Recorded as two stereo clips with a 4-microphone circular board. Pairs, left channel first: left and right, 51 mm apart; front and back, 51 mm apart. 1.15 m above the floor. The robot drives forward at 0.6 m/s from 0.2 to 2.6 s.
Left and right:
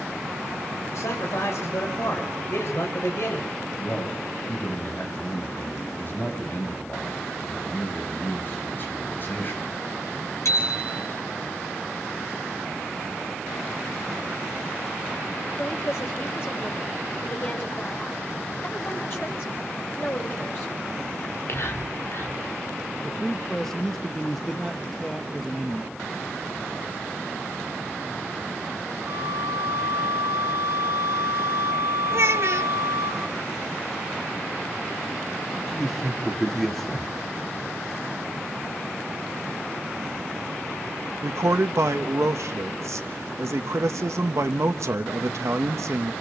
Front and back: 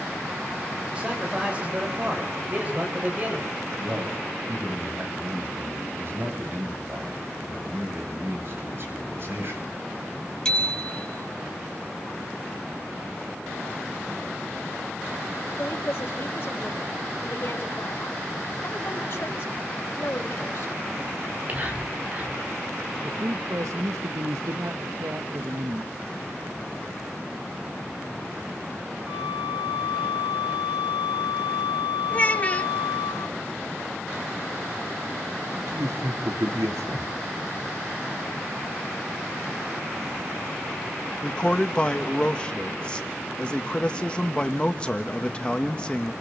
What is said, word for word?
Sacrifice is but a part. It is but the beginning. Well, you don't have to remember. It's not the end of that. The end of the news is civilization. Philip was his ankles are broken. He began to cry. I was on the trains. No one cares. The food person in Easter beans did not declare it was an enemy. Recorded by Rochlitz as a criticism by Mozart of Italian singer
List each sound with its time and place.
0.9 s a man speaking: 110° left, 4.5 m; by 3.5 s 120° left, 4.5 m
3.8 s a man speaking: 140° left, 8 m
10.4 s a bicycle bell: 75° left, 7.5 m
15.6 s a woman speaking: 50° left, 6.5 m
21.2 s whispering: 120° left, 3 m
23.0 s a man speaking: 175° left, 0.9 m
29.1 s a flute: 130° right, 5.5 m
32.1 s a child speaking: 60° right, 1.3 m
35.5 s a man speaking: 175° left, 3 m
41.2 s a man speaking: 70° right, 1.4 m